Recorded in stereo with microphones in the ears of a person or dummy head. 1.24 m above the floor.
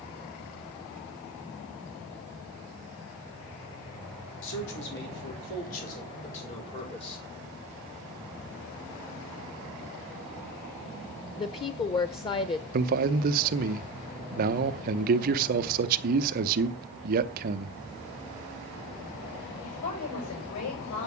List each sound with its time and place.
4.4 s a man speaking: 65° left (ahead or behind), 4.5 m; by 7.2 s 30° left (ahead or behind), 5 m
11.4 s a woman speaking: 25° left (ahead or behind), 0.5 m
12.7 s a man speaking: 50° right (ahead or behind), 0.7 m
19.6 s a woman speaking: 85° left, 6.5 m